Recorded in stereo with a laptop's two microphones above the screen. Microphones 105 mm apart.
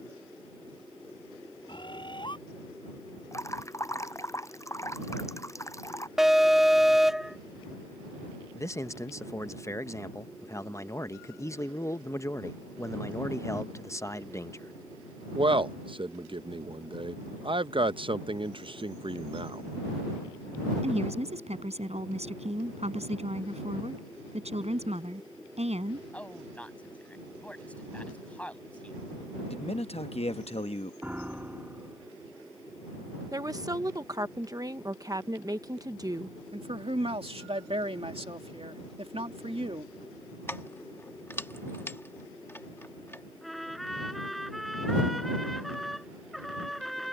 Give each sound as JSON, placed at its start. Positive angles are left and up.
{"t": 1.7, "sound": "a bird", "side_deg": 50}
{"t": 3.3, "sound": "dripping", "side_deg": 30}
{"t": 6.2, "sound": "an alarm", "side_deg": -5}
{"t": 8.6, "sound": "a man speaking", "side_deg": 25}
{"t": 15.3, "sound": "a man speaking", "side_deg": -55}
{"t": 20.8, "sound": "a woman speaking", "side_deg": -85}
{"t": 26.1, "sound": "a man speaking", "side_deg": 10}
{"t": 29.5, "sound": "a man speaking", "side_deg": 70}
{"t": 31.0, "sound": "a piano", "side_deg": -15}
{"t": 33.3, "sound": "a woman speaking", "side_deg": -35}
{"t": 36.5, "sound": "a man speaking", "side_deg": -60}
{"t": 40.5, "sound": "keys jangling", "side_deg": 20}
{"t": 43.4, "sound": "a trumpet", "side_deg": 0}